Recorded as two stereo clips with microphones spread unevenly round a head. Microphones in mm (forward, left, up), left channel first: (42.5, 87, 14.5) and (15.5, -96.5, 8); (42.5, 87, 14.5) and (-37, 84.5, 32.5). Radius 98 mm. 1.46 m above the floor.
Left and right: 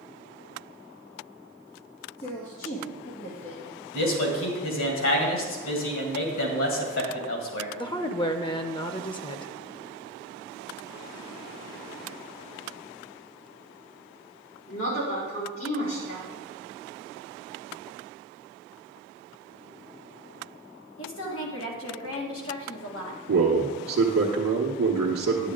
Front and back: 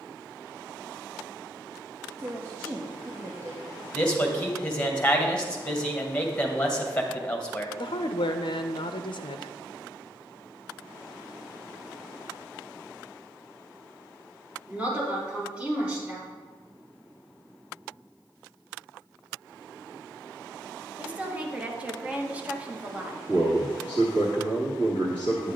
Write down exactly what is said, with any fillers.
This would keep his antagonists busy and make them less effective elsewhere. The hardware man nodded his head. He still hankered after a grand destruction of a lot. Well, sit back around, wondering suddenly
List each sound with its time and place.
2.2 s a woman speaking: 130° left, 1.7 m
3.9 s a man speaking: 75° left, 2.5 m
7.8 s a woman speaking: 20° left, 0.6 m
14.7 s a woman speaking: 105° left, 4 m
21.0 s a woman speaking: 110° left, 1.8 m
23.3 s a man speaking: 100° right, 1.0 m